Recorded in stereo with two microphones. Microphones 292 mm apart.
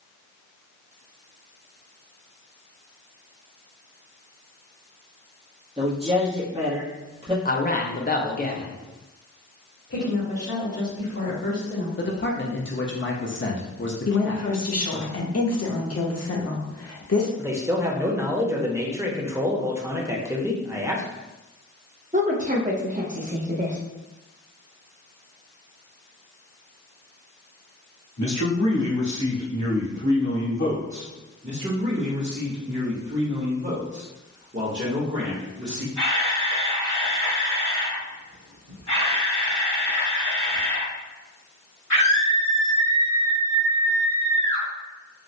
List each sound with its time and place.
5.8 s a man speaking: 20° right (ahead or behind), 0.9 m
7.5 s a man speaking: 30° left (ahead or behind), 0.6 m
9.9 s a woman speaking: 60° left (ahead or behind), 1.7 m
12.0 s a man speaking: 40° left (ahead or behind), 0.5 m
14.1 s a woman speaking: 55° left (ahead or behind), 0.9 m
17.4 s a man speaking: 10° right (ahead or behind), 0.6 m
22.1 s a woman speaking: 25° right (ahead or behind), 0.7 m
28.2 s a man speaking: 70° left (ahead or behind), 1.4 m
31.4 s a man speaking: 40° right (ahead or behind), 1.0 m
36.0 s a camera shutter: 70° left (ahead or behind), 1.7 m
41.9 s a scream: 70° left (ahead or behind), 1.6 m